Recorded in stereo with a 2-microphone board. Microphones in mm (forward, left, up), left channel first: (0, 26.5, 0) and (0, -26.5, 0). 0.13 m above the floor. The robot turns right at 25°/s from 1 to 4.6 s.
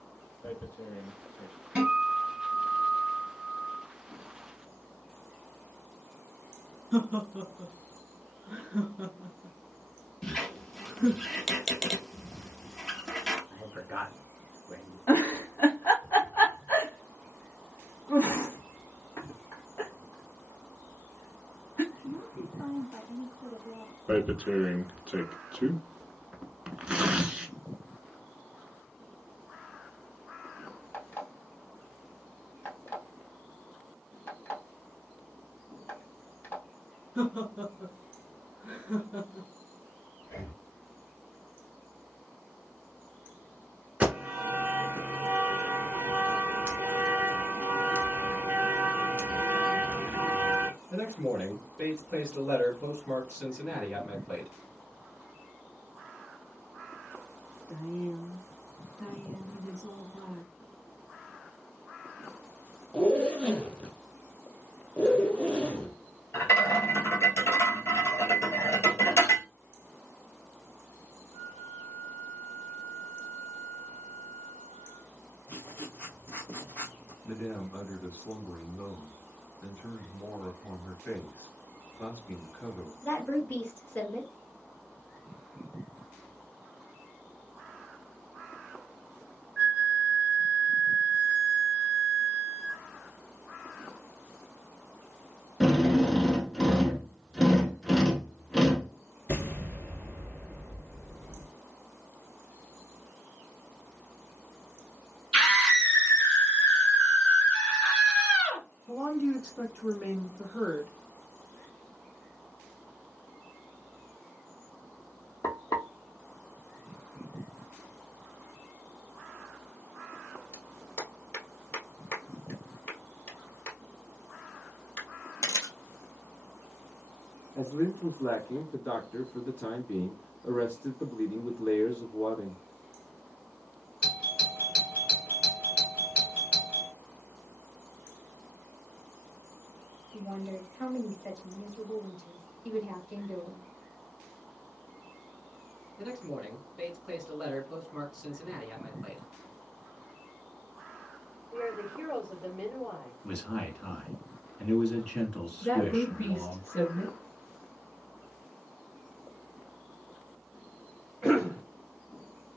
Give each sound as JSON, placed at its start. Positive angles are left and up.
{"t": 0.4, "sound": "tearing paper", "side_deg": 45, "distance_m": 0.9}
{"t": 1.8, "sound": "a guitar", "azimuth_deg": -30, "distance_m": 2.0}
{"t": 6.9, "sound": "laughter", "side_deg": -15, "distance_m": 1.5}
{"t": 10.2, "sound": "a squeak", "side_deg": 15, "distance_m": 0.6}
{"t": 13.5, "sound": "a man speaking", "side_deg": -30, "distance_m": 1.3}
{"t": 15.1, "sound": "a giggle", "side_deg": 40, "distance_m": 1.1}
{"t": 21.9, "sound": "a woman speaking", "side_deg": 20, "distance_m": 1.7}
{"t": 24.1, "sound": "tearing paper", "side_deg": -20, "distance_m": 0.5}
{"t": 30.9, "sound": "an alarm clock", "side_deg": 35, "distance_m": 2.0}
{"t": 37.1, "sound": "laughter", "side_deg": -15, "distance_m": 1.2}
{"t": 40.2, "sound": "breathing", "side_deg": 65, "distance_m": 0.9}
{"t": 44.0, "sound": "an alarm", "side_deg": -25, "distance_m": 0.9}
{"t": 50.9, "sound": "a man speaking", "side_deg": 10, "distance_m": 1.8}
{"t": 57.7, "sound": "a woman speaking", "side_deg": 25, "distance_m": 1.1}
{"t": 62.9, "sound": "a zipper", "side_deg": 20, "distance_m": 0.6}
{"t": 66.3, "sound": "a rattle", "side_deg": 60, "distance_m": 1.1}
{"t": 71.3, "sound": "a flute", "side_deg": 5, "distance_m": 2.0}
{"t": 75.5, "sound": "writing", "side_deg": 40, "distance_m": 1.1}
{"t": 77.2, "sound": "a man speaking", "side_deg": 30, "distance_m": 2.5}
{"t": 83.0, "sound": "a woman speaking", "side_deg": 35, "distance_m": 1.3}
{"t": 89.6, "sound": "a flute", "side_deg": 0, "distance_m": 1.2}
{"t": 95.6, "sound": "a drill", "side_deg": 10, "distance_m": 0.6}
{"t": 99.3, "sound": "an explosion", "side_deg": 35, "distance_m": 2.0}
{"t": 105.3, "sound": "a scream", "side_deg": 20, "distance_m": 1.1}
{"t": 108.9, "sound": "a woman speaking", "side_deg": 20, "distance_m": 1.1}
{"t": 115.4, "sound": "frying", "side_deg": 80, "distance_m": 0.7}
{"t": 120.5, "sound": "a clap", "side_deg": 30, "distance_m": 1.8}
{"t": 125.4, "sound": "a camera shutter", "side_deg": 80, "distance_m": 0.5}
{"t": 127.5, "sound": "a man speaking", "side_deg": 35, "distance_m": 2.0}
{"t": 134.0, "sound": "a doorbell", "side_deg": 20, "distance_m": 1.5}
{"t": 140.1, "sound": "a woman speaking", "side_deg": 10, "distance_m": 1.8}
{"t": 146.0, "sound": "a man speaking", "side_deg": -5, "distance_m": 1.4}
{"t": 151.5, "sound": "a woman speaking", "side_deg": 20, "distance_m": 2.0}
{"t": 153.2, "sound": "a man speaking", "side_deg": 15, "distance_m": 1.0}
{"t": 155.6, "sound": "a woman speaking", "side_deg": 35, "distance_m": 2.0}
{"t": 161.2, "sound": "a cough", "side_deg": -10, "distance_m": 1.6}